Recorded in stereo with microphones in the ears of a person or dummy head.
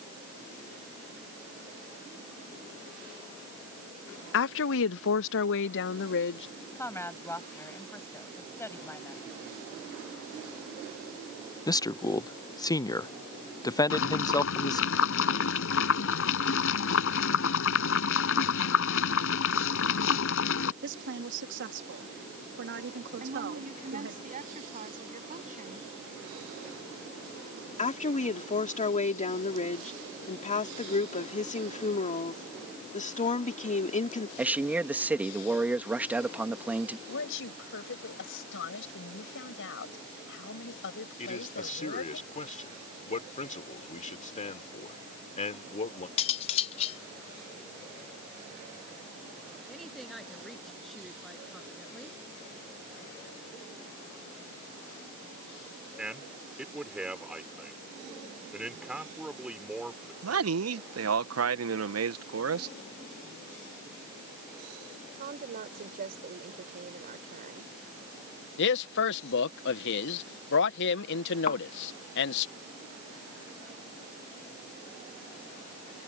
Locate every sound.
4.3 s a woman speaking: 65° left (ahead or behind)
6.8 s a woman speaking: 10° left (ahead or behind)
11.7 s a man speaking: 15° left (ahead or behind)
13.9 s boiling: 70° left (ahead or behind)
20.8 s a woman speaking: 70° right (ahead or behind)
23.2 s a woman speaking: 45° right (ahead or behind)
27.8 s a woman speaking: 35° left (ahead or behind)
34.4 s a man speaking: 10° right (ahead or behind)
37.1 s a woman speaking: 65° left (ahead or behind)
41.2 s a man speaking: 35° left (ahead or behind)
46.2 s cutlery clinking: 35° left (ahead or behind)
49.7 s a woman speaking: 5° right (ahead or behind)
56.0 s a man speaking: 10° right (ahead or behind)
60.2 s a man speaking: 85° right
65.2 s a woman speaking: 50° right (ahead or behind)
68.6 s a man speaking: 65° left (ahead or behind)
71.5 s a thud: 35° left (ahead or behind)